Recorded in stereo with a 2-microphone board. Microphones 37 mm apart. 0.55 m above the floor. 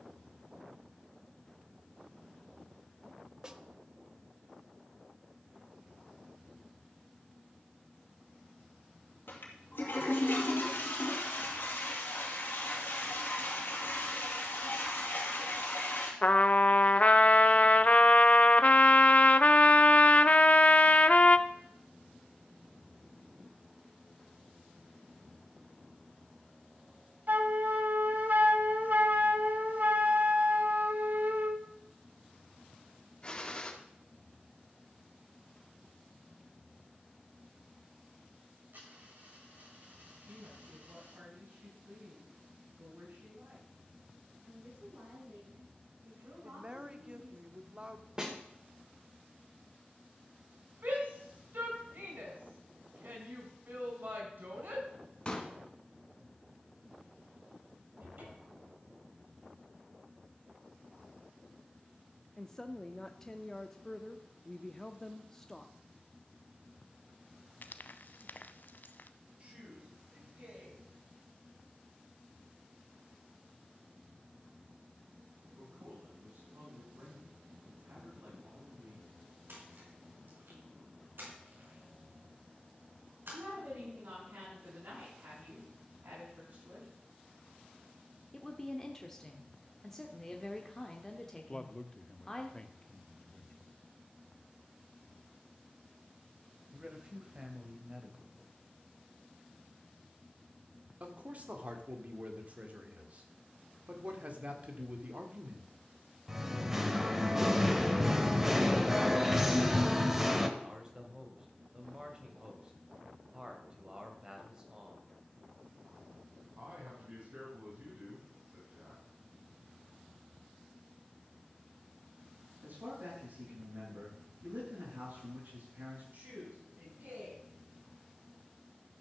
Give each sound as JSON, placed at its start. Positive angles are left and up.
{"t": 3.4, "sound": "a snare drum", "side_deg": -25, "distance_m": 0.7}
{"t": 9.3, "sound": "a toilet flushing", "side_deg": 75, "distance_m": 2.5}
{"t": 16.2, "sound": "a trumpet", "side_deg": 45, "distance_m": 0.5}
{"t": 27.3, "sound": "a flute", "side_deg": -60, "distance_m": 1.2}
{"t": 33.2, "sound": "a gunshot", "side_deg": 25, "distance_m": 1.3}
{"t": 38.7, "sound": "a dropped coin", "side_deg": -65, "distance_m": 8.0}
{"t": 40.2, "sound": "a woman speaking", "side_deg": -70, "distance_m": 4.0}
{"t": 44.5, "sound": "a woman speaking", "side_deg": -75, "distance_m": 6.5}
{"t": 46.4, "sound": "a woman speaking", "side_deg": -25, "distance_m": 1.0}
{"t": 48.2, "sound": "a snare drum", "side_deg": -20, "distance_m": 2.5}
{"t": 50.8, "sound": "a shout", "side_deg": -60, "distance_m": 4.5}
{"t": 55.2, "sound": "a pop", "side_deg": 25, "distance_m": 3.0}
{"t": 58.0, "sound": "a cupboard door", "side_deg": -60, "distance_m": 7.5}
{"t": 62.4, "sound": "a woman speaking", "side_deg": 15, "distance_m": 0.7}
{"t": 67.6, "sound": "frying", "side_deg": 60, "distance_m": 0.6}
{"t": 69.4, "sound": "a man speaking", "side_deg": -40, "distance_m": 4.0}
{"t": 75.6, "sound": "a man speaking", "side_deg": -80, "distance_m": 6.5}
{"t": 79.5, "sound": "a splash", "side_deg": -80, "distance_m": 4.0}
{"t": 83.3, "sound": "a woman speaking", "side_deg": -75, "distance_m": 6.5}
{"t": 88.3, "sound": "a woman speaking", "side_deg": 15, "distance_m": 1.0}
{"t": 91.5, "sound": "a man speaking", "side_deg": 20, "distance_m": 0.8}
{"t": 96.7, "sound": "a man speaking", "side_deg": -30, "distance_m": 2.0}
{"t": 101.0, "sound": "a man speaking", "side_deg": -45, "distance_m": 1.6}
{"t": 106.3, "sound": "singing", "side_deg": -10, "distance_m": 1.0}
{"t": 110.6, "sound": "a man speaking", "side_deg": -25, "distance_m": 2.5}
{"t": 116.6, "sound": "a man speaking", "side_deg": -75, "distance_m": 5.0}
{"t": 122.6, "sound": "a man speaking", "side_deg": -70, "distance_m": 7.5}
{"t": 126.1, "sound": "a man speaking", "side_deg": -65, "distance_m": 5.5}